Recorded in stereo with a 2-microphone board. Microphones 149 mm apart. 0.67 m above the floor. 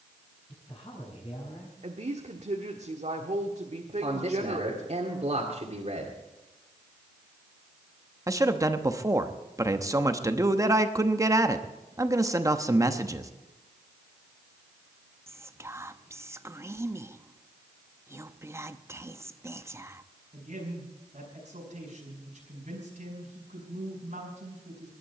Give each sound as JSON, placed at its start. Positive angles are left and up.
{"t": 0.5, "sound": "a woman speaking", "side_deg": 45, "distance_m": 5.5}
{"t": 1.8, "sound": "a woman speaking", "side_deg": -50, "distance_m": 1.3}
{"t": 3.9, "sound": "a man speaking", "side_deg": -50, "distance_m": 2.0}
{"t": 8.3, "sound": "a man speaking", "side_deg": -20, "distance_m": 0.9}
{"t": 15.3, "sound": "whispering", "side_deg": -20, "distance_m": 0.6}
{"t": 20.3, "sound": "a man speaking", "side_deg": -55, "distance_m": 5.5}